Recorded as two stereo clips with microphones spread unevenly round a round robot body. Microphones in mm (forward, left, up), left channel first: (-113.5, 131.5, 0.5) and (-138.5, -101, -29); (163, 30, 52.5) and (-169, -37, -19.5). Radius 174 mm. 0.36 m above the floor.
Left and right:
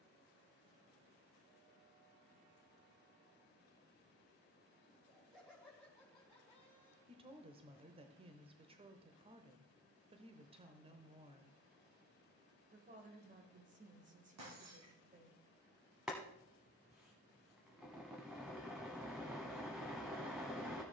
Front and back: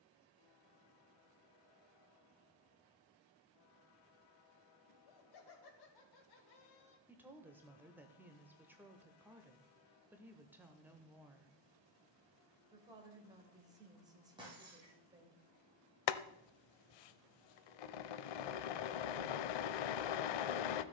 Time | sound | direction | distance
4.9 | laughter | 15° right | 3.5 m
7.1 | a woman speaking | 110° right | 0.9 m
12.7 | a woman speaking | 110° right | 1.8 m
14.4 | breaking glass | 90° right | 4.5 m
16.1 | boiling | 10° right | 0.6 m